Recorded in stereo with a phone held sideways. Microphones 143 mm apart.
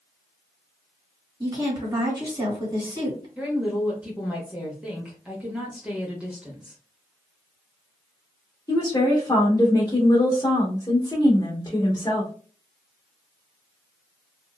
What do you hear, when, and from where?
1.4 s a woman speaking: 30° right (ahead or behind), 1.8 m
3.4 s a woman speaking: 10° right (ahead or behind), 1.2 m
8.7 s a woman speaking: 25° left (ahead or behind), 0.8 m